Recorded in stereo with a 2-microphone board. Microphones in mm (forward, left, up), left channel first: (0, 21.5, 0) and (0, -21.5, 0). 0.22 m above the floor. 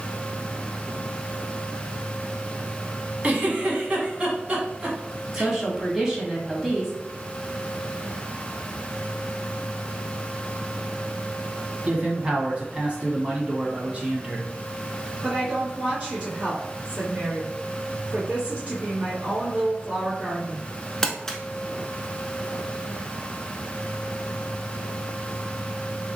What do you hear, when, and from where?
3.2 s a giggle: 35° right (ahead or behind), 1.5 m
5.3 s a woman speaking: 10° right (ahead or behind), 1.4 m
11.8 s a man speaking: 30° right (ahead or behind), 1.4 m
15.2 s a woman speaking: 25° right (ahead or behind), 2 m
21.0 s crumpling: 10° left (ahead or behind), 0.7 m